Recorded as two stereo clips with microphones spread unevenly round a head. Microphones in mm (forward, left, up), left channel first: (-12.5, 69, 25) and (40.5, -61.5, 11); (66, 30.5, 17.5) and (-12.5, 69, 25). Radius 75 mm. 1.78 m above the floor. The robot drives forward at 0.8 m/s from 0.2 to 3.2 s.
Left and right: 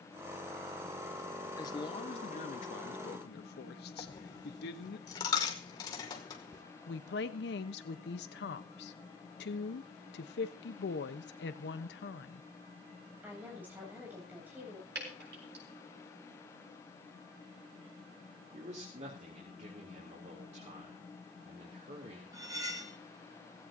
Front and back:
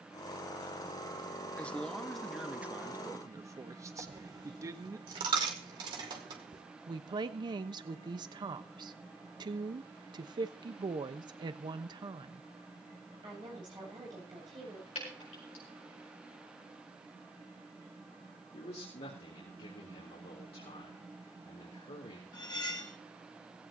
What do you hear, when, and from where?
1.6 s a man speaking: 50° left, 1.6 m; by 5.0 s 100° left, 1.2 m
4.0 s a dropped coin: 165° left, 2 m
6.9 s a woman speaking: 120° left, 1.2 m
13.2 s a woman speaking: 145° right, 8.5 m
14.9 s dripping: 60° right, 7 m
18.5 s a man speaking: 25° right, 3.5 m
22.3 s cutlery clinking: 5° right, 1.3 m